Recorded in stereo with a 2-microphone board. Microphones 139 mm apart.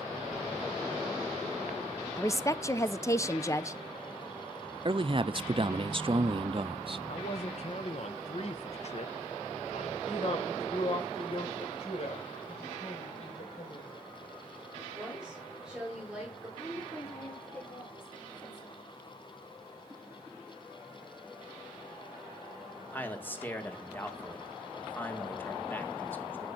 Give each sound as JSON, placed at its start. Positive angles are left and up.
{"t": 2.2, "sound": "a woman speaking", "side_deg": 20, "distance_m": 0.5}
{"t": 4.8, "sound": "a man speaking", "side_deg": -40, "distance_m": 0.6}
{"t": 7.1, "sound": "a man speaking", "side_deg": 50, "distance_m": 1.0}
{"t": 10.1, "sound": "a woman speaking", "side_deg": 50, "distance_m": 6.0}
{"t": 14.9, "sound": "a woman speaking", "side_deg": -5, "distance_m": 5.0}
{"t": 16.6, "sound": "a woman speaking", "side_deg": 15, "distance_m": 5.5}
{"t": 22.9, "sound": "a man speaking", "side_deg": 10, "distance_m": 1.9}